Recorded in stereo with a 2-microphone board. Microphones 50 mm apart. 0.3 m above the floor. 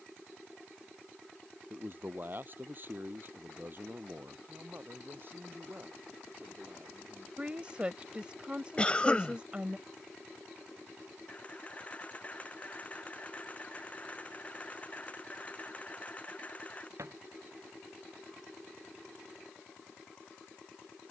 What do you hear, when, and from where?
1.7 s a man speaking: 45° right (ahead or behind); by 4.4 s 40° right (ahead or behind)
4.5 s a man speaking: 45° right (ahead or behind)
7.4 s a woman speaking: 25° right (ahead or behind)
8.8 s a cough: 25° left (ahead or behind)
11.3 s a camera shutter: 30° left (ahead or behind)
17.0 s a thud: 75° right (ahead or behind)